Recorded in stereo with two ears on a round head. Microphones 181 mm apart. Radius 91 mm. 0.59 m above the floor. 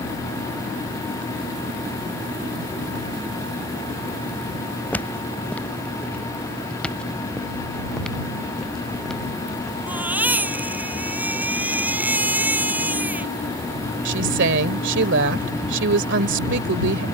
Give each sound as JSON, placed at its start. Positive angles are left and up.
{"t": 4.9, "sound": "footsteps", "side_deg": 10}
{"t": 9.9, "sound": "a baby crying", "side_deg": -10}
{"t": 14.1, "sound": "a woman speaking", "side_deg": -65}